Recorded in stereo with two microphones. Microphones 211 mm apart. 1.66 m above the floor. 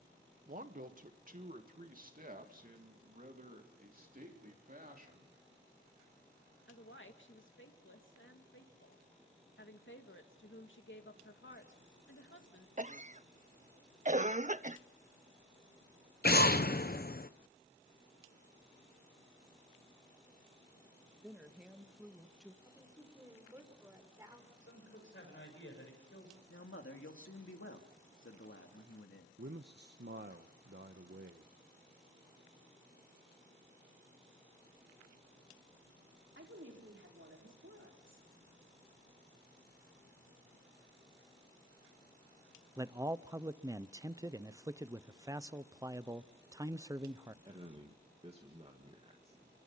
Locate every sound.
0.5 s a man speaking: 40° right (ahead or behind), 1.5 m
6.7 s a woman speaking: 65° left (ahead or behind), 2.5 m
12.8 s a cough: 35° right (ahead or behind), 0.7 m
16.2 s an explosion: 45° left (ahead or behind), 0.7 m
21.2 s a woman speaking: 5° right (ahead or behind), 1.7 m
22.6 s a woman speaking: 15° right (ahead or behind), 5 m
24.6 s a man speaking: 60° left (ahead or behind), 9 m
26.5 s a man speaking: 75° left (ahead or behind), 2.5 m
29.4 s a man speaking: 55° right (ahead or behind), 1.0 m
36.4 s a woman speaking: 65° right (ahead or behind), 5 m
42.8 s a man speaking: 15° right (ahead or behind), 0.7 m
47.5 s a man speaking: 30° right (ahead or behind), 2 m